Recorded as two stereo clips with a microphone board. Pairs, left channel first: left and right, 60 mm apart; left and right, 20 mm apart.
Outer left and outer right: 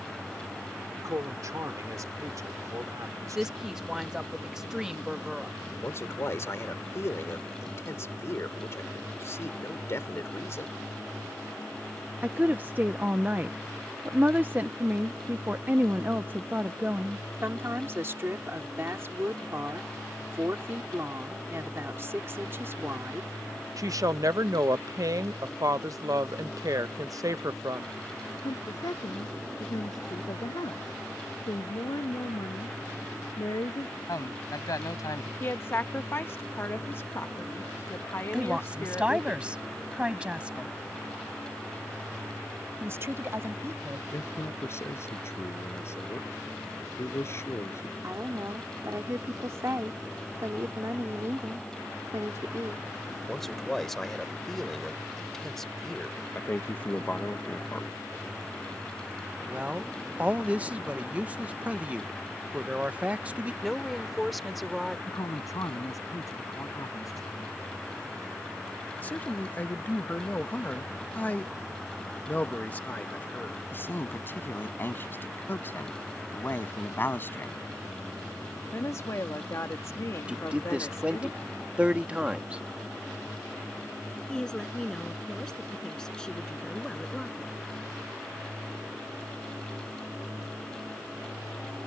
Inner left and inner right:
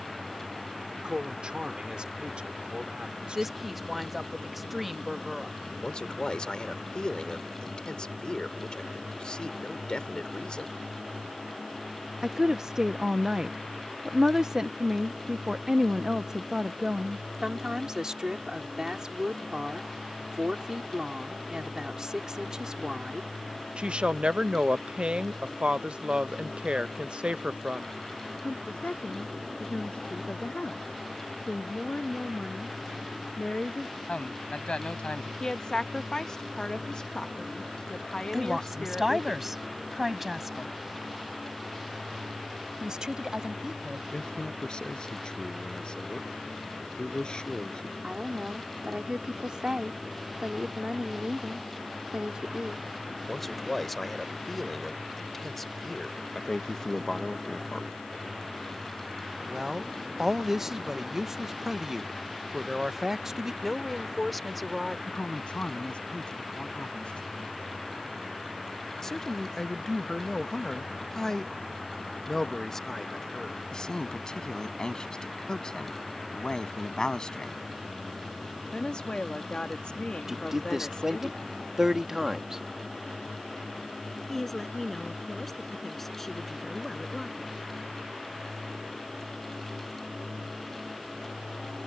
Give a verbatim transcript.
Call her charming as Pluto called Athens. This piece winds up with extreme bravura. Once or twice I had a feeling of intense fear for which I could perceive no definite reason. I could have stayed all night, but Mother sent for me before anyone else had thought of going. Sometimes a strip of basswood bark, four feet long and about six inches wide. She shall never know a pang a father's love and care can save her from. Once the second is going to think of the house, save more and more money, marry the... Come, I've got no time. He had sacrificed part of his property to the pioneer I want some stivers, cried Jasper. He's treated as an equal. If that precisely true, Lancelot, it was sure to. I don't know, but I hear people say they need money in England, things to eat. Once or twice I had a feeling of intense fear. I think you threw a bottle of your apartment. Well, all this is but a useless prelude, for there are facts to be... No reinforcements arrive. Call me charming as Pluto called Athens. Certainly I would do her no harm. I... Melbury's I have heard. You seem particularly anxious to coax him away from the balustrade. Venezuela got its name from Venice. Did this twenty, thirty times. He has let me know, of course, that he thinks she would do very well at Lockwood.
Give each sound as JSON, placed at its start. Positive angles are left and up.
{"t": 1.0, "sound": "a man speaking", "side_deg": -65}
{"t": 3.4, "sound": "a woman speaking", "side_deg": -10}
{"t": 5.8, "sound": "a man speaking", "side_deg": 50}
{"t": 12.2, "sound": "a woman speaking", "side_deg": -30}
{"t": 17.4, "sound": "a woman speaking", "side_deg": -40}
{"t": 23.8, "sound": "a woman speaking", "side_deg": -70}
{"t": 28.4, "sound": "a woman speaking", "side_deg": 90}
{"t": 34.1, "sound": "a man speaking", "side_deg": 70}
{"t": 35.4, "sound": "a woman speaking", "side_deg": 40}
{"t": 38.3, "sound": "a woman speaking", "side_deg": -15}
{"t": 42.8, "sound": "a woman speaking", "side_deg": -40}
{"t": 44.1, "sound": "a man speaking", "side_deg": 45}
{"t": 48.0, "sound": "a woman speaking", "side_deg": -50}
{"t": 53.3, "sound": "a man speaking", "side_deg": 5}
{"t": 56.4, "sound": "a man speaking", "side_deg": 30}
{"t": 59.5, "sound": "a man speaking", "side_deg": -20}
{"t": 63.6, "sound": "a woman speaking", "side_deg": 0}
{"t": 65.1, "sound": "a man speaking", "side_deg": 65}
{"t": 69.0, "sound": "a man speaking", "side_deg": 25}
{"t": 73.7, "sound": "a man speaking", "side_deg": 35}
{"t": 78.7, "sound": "a woman speaking", "side_deg": 55}
{"t": 80.3, "sound": "a man speaking", "side_deg": -20}
{"t": 84.3, "sound": "a woman speaking", "side_deg": 15}